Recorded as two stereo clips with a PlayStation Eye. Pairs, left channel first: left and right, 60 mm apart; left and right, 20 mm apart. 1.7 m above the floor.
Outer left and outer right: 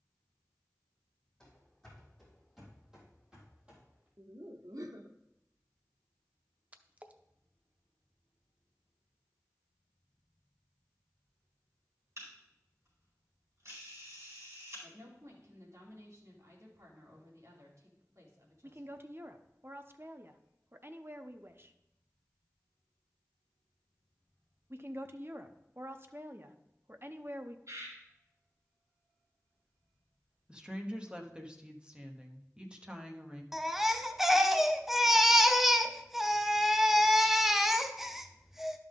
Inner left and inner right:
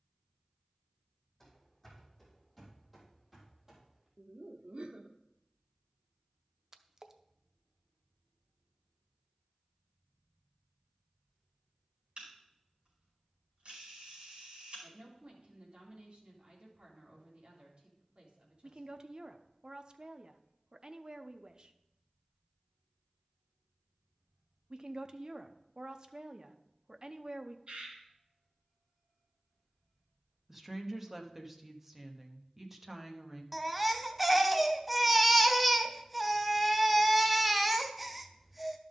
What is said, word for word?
Ooh. At no point can the domination of either partner over the other take the place of adjustment. We can go to Europe, or Australia, or anywhere we wish. We can go to Europe, or Australia, or anywhere we... The strangers left their steeds standing, each tying a ring.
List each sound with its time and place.
1.4 s running footsteps: 10° left (ahead or behind), 4 m; by 4.1 s 25° right (ahead or behind), 3 m
4.2 s laughter: 80° right, 0.9 m
6.7 s a splash: 25° right (ahead or behind), 0.6 m
12.2 s a camera shutter: 55° right (ahead or behind), 4.5 m
14.8 s a woman speaking: 60° right (ahead or behind), 2.5 m
18.6 s a woman speaking: 40° right (ahead or behind), 0.6 m
24.7 s a woman speaking: 40° right (ahead or behind), 0.7 m
27.7 s a bird: 55° right (ahead or behind), 3 m
30.5 s a woman speaking: 15° right (ahead or behind), 1.1 m
33.5 s a baby crying: 5° right (ahead or behind), 0.6 m